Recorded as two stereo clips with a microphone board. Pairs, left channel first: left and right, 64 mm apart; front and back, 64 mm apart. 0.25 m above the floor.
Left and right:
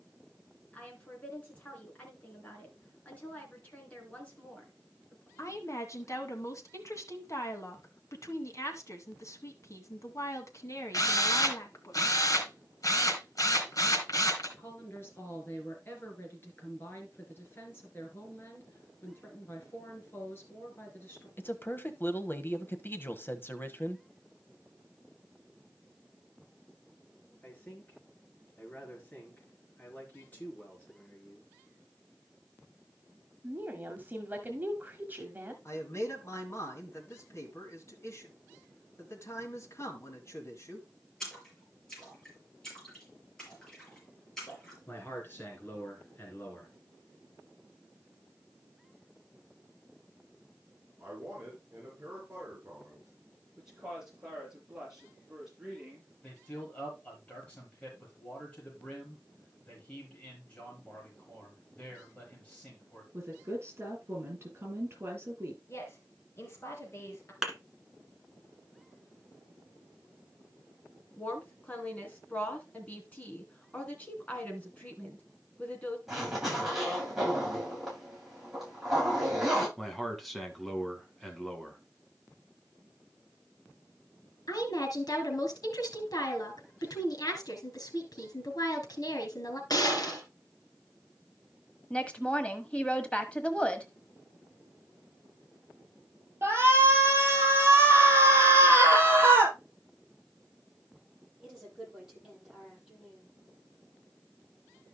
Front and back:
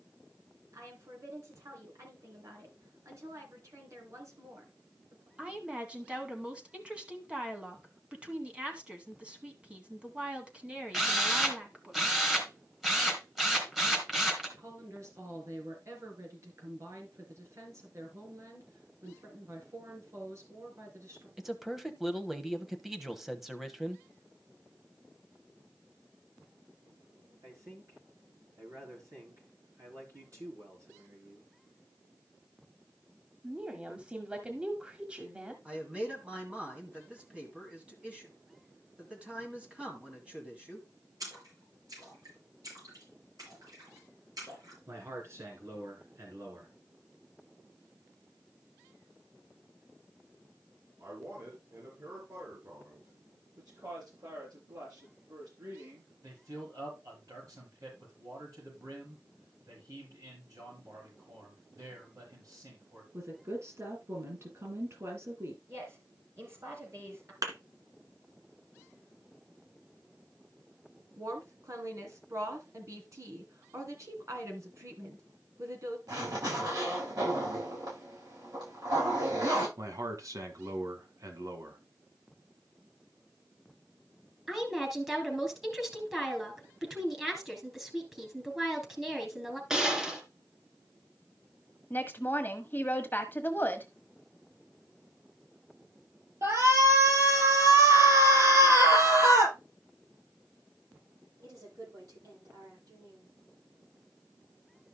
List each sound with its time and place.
0.7 s a woman speaking: 155° left, 3.5 m
5.4 s a woman speaking: 110° left, 1.9 m
10.9 s a drill: 100° left, 3 m
14.6 s a woman speaking: 145° left, 3.5 m
21.4 s a man speaking: 100° left, 1.1 m
27.4 s a man speaking: 150° left, 4.5 m
33.4 s a woman speaking: 125° right, 1.5 m
35.6 s a man speaking: 115° left, 2 m
41.2 s a splash: 170° left, 5.5 m
44.9 s a man speaking: 145° left, 3 m
51.0 s a man speaking: 155° right, 4 m
53.6 s a woman speaking: 170° right, 5 m
56.2 s a man speaking: 160° left, 5.5 m
63.1 s a woman speaking: 140° right, 5 m
65.7 s a woman speaking: 135° left, 4.5 m
67.4 s a thud: 175° right, 1.6 m
71.2 s a woman speaking: 155° left, 3 m
76.1 s a zipper: 175° right, 9 m
79.8 s a man speaking: 175° left, 1.7 m
84.5 s a woman speaking: 100° left, 3.5 m
89.7 s a gunshot: 100° left, 4 m
91.9 s a woman speaking: 30° left, 1.4 m
96.4 s a shout: 145° right, 6.5 m
101.4 s a woman speaking: 165° right, 8 m